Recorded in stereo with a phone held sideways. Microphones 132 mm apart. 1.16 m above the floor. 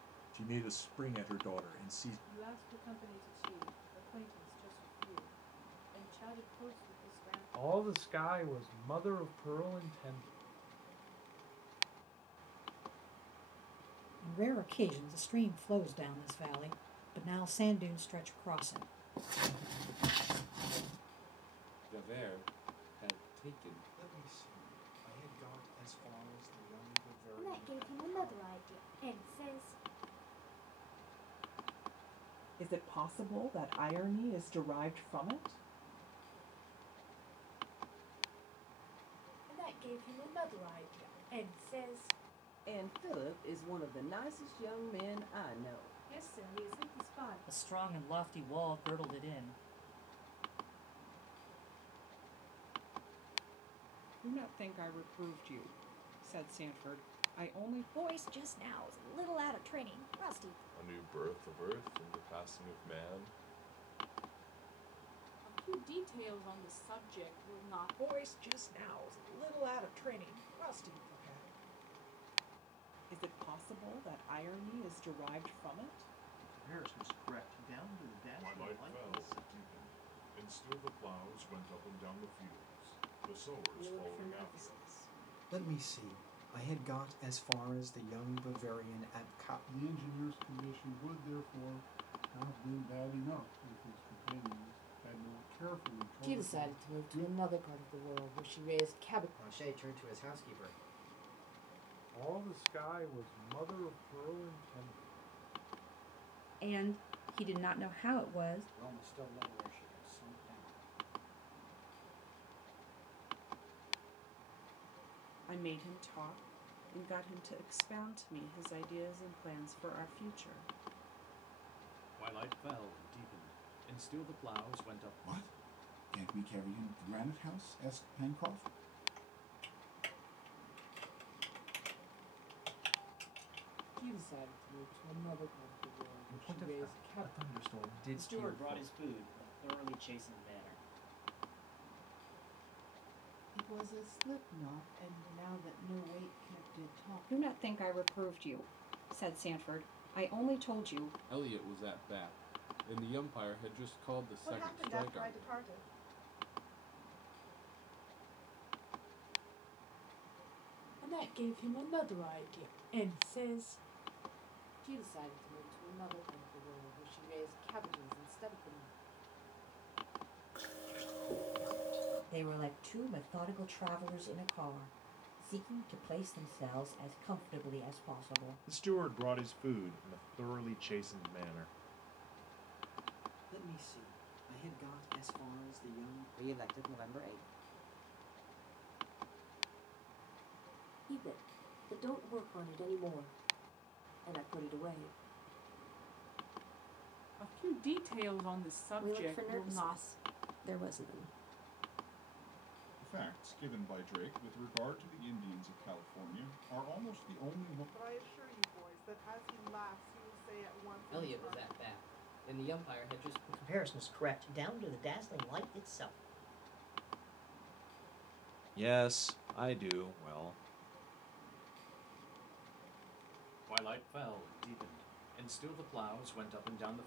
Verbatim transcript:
She made a spring at her daughter and seized... You asked for company to tea, acquaintance just a few, and chatted close with this grandfather. All the sky was mother of pearl and tender. On rare occasions, a stream flows down this valley, but now sand dunes stretch across it. Javert had taken... Let me see. I had got as far as the young Bavarian... That gave him another idea, and says... Is it possible that irony is derived from it? And that gave him another idea, and says... And Philip is one of the nicest young men I know. Yes, sir, he is at the spot. A strong and lofty wall girdled it in. Do not think I reproved you, said Sandford. I only... Voice just now is a little out of training, rusty. A new birth of earth and the passing of man. A few details on the subject will not... Voice just now is a little out of training, rusty. Is it possible that irony is derived from it? Harrison's correct. Down to the dash. Twilight fell, deepened, and still the plows went up and down the fields, the sowers following after. Let me see. I had got as far as the young Bavarian at Cap. The engineer's condition would therefore have been bad enough if his companions had not carefully... He decided to move to another part of the world where she raised cabbage. Planchet turned to his housekeeper. All the sky was mother of pearl and tender. And he did not know how it was. Rome was still low where she had sunk down. I made him talk and got him to expound to me his ideas and plans for our future. Twilight fell and deepened, and still the plows went up. What? Can't we carry him to Granite House? Asked Pencroft. He decided to move to another part of the world. In point of fact, a thunderstorm did... The steward brought his food in a thoroughly chastened manner. It was a slip knot, and now that no weight kept it taut. Do not think I reproved you, said Sandford. I only told you... Elliot was at bat, and the umpire had just called the second strike. What happened after I departed? And that gave him another idea, and says... She decided to move to another part of the world where she raised cabbages instead of them. They were like two methodical travelers in a car, seeking to place themselves as comfortably as possible. The steward brought his food in a thoroughly chastened manner. Let me see. I had got as far as the young... Re-elected November eighth. Keep it, but don't work on it anymore. And I put it away. A few details on the subject will not... There wasn't any. The facts given by Drake with regard to the Indians of California are almost the only one... But I assure you, boys, that as he laughs, he will say at once... Elliot was at bat, and the umpire had just... The comparison is correct, down to the dazzling light itself. Yes, I do, well... Twilight fell and deepened, and still the plows went up and down the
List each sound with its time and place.
0.3 s a man speaking: 25° left (ahead or behind), 0.6 m
2.3 s a woman speaking: 20° right (ahead or behind), 1.1 m
7.5 s a man speaking: 5° right (ahead or behind), 0.8 m
14.2 s a man speaking: 65° left (ahead or behind), 0.7 m
19.2 s scissors: 35° right (ahead or behind), 0.8 m
21.9 s a man speaking: 60° left (ahead or behind), 1.2 m
24.0 s a man speaking: 10° right (ahead or behind), 1.4 m
27.4 s a woman speaking: 20° left (ahead or behind), 0.6 m
32.6 s a woman speaking: 35° right (ahead or behind), 0.8 m
39.5 s a woman speaking: 15° right (ahead or behind), 1.4 m
42.7 s a woman speaking: 25° left (ahead or behind), 0.6 m
46.1 s a woman speaking: 15° right (ahead or behind), 1.5 m
47.5 s a man speaking: 70° left (ahead or behind), 0.7 m
54.2 s a woman speaking: 60° right (ahead or behind), 0.6 m
58.0 s a woman speaking: 50° right (ahead or behind), 0.5 m
60.8 s a man speaking: 10° left (ahead or behind), 0.8 m
65.5 s a woman speaking: 30° left (ahead or behind), 0.8 m
68.0 s a woman speaking: 80° right, 0.7 m
73.1 s a woman speaking: 55° right (ahead or behind), 0.7 m
76.4 s a man speaking: 15° right (ahead or behind), 1.6 m
78.4 s a man speaking: 15° right (ahead or behind), 1.5 m
83.8 s a woman speaking: 60° left (ahead or behind), 1.1 m
85.5 s a man speaking: 25° left (ahead or behind), 1.1 m
89.7 s a man speaking: 45° left (ahead or behind), 1.3 m
96.2 s a woman speaking: 75° right (ahead or behind), 0.8 m
99.4 s a man speaking: 15° right (ahead or behind), 1.5 m
102.1 s a man speaking: 15° left (ahead or behind), 0.6 m
106.6 s a woman speaking: 75° left (ahead or behind), 0.6 m
108.8 s a man speaking: 10° right (ahead or behind), 1.4 m
115.5 s a woman speaking: 55° left (ahead or behind), 0.8 m
122.2 s a man speaking: 5° right (ahead or behind), 0.6 m
125.2 s a man speaking: 60° right (ahead or behind), 1.0 m
129.2 s typing on a keyboard: 60° left (ahead or behind), 0.9 m
134.0 s a woman speaking: 75° left (ahead or behind), 1.1 m
136.3 s a man speaking: 5° right (ahead or behind), 0.8 m
138.2 s a man speaking: 65° left (ahead or behind), 1.3 m
143.6 s a woman speaking: 70° right (ahead or behind), 1.0 m
147.3 s a woman speaking: 55° left (ahead or behind), 0.8 m
151.3 s a man speaking: 35° right (ahead or behind), 0.5 m
154.4 s a woman speaking: 10° right (ahead or behind), 1.4 m
161.0 s a woman speaking: 45° left (ahead or behind), 0.9 m
164.8 s a woman speaking: 5° right (ahead or behind), 1.1 m
170.6 s chewing: 15° left (ahead or behind), 1.0 m
172.3 s a woman speaking: 70° right (ahead or behind), 0.8 m
178.7 s a man speaking: 5° right (ahead or behind), 0.6 m
183.5 s a man speaking: 80° left, 1.0 m
186.4 s a man speaking: 30° right (ahead or behind), 0.5 m
191.1 s a woman speaking: 35° left (ahead or behind), 0.9 m
197.4 s a woman speaking: 10° right (ahead or behind), 0.5 m
199.0 s a woman speaking: 35° right (ahead or behind), 0.5 m
203.0 s a man speaking: 50° left (ahead or behind), 1.2 m
207.9 s a woman speaking: 10° left (ahead or behind), 1.1 m
211.1 s a man speaking: 60° left (ahead or behind), 1.3 m
213.5 s a man speaking: centre (ahead or behind), 1.2 m
218.8 s a man speaking: 5° right (ahead or behind), 0.5 m
223.7 s a man speaking: 5° right (ahead or behind), 1.3 m